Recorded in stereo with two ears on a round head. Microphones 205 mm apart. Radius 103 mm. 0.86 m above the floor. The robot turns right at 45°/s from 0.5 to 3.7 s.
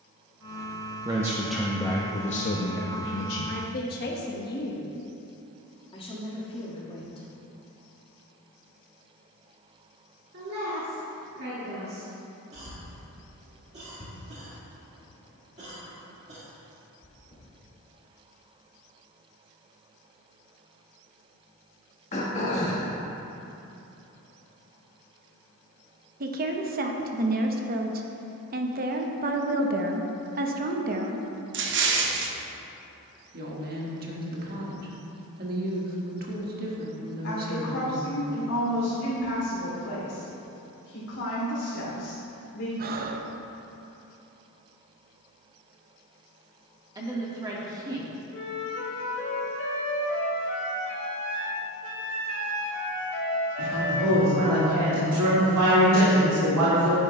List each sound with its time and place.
1.1 s a man speaking: 20° right, 0.5 m; by 3.6 s 95° left, 0.5 m
3.5 s a woman speaking: 50° left (ahead or behind), 1.1 m; by 4.9 s 45° left (ahead or behind), 1.1 m
5.9 s a woman speaking: 25° left (ahead or behind), 1.6 m
10.3 s a woman speaking: 45° right (ahead or behind), 1.8 m
12.5 s a cough: 30° right (ahead or behind), 1.6 m
17.0 s chewing: 20° left (ahead or behind), 2.0 m
22.1 s throat clearing: 30° left (ahead or behind), 1.2 m
26.2 s a woman speaking: 40° right (ahead or behind), 0.8 m
31.5 s an explosion: 50° right (ahead or behind), 0.8 m
33.3 s a woman speaking: 40° right (ahead or behind), 1.4 m
37.2 s a woman speaking: 80° left, 2.5 m
42.8 s breathing: 40° right (ahead or behind), 0.5 m
47.0 s a woman speaking: 15° right (ahead or behind), 1.2 m
48.3 s a flute: 55° left (ahead or behind), 1.8 m
53.6 s a man speaking: 80° right, 1.8 m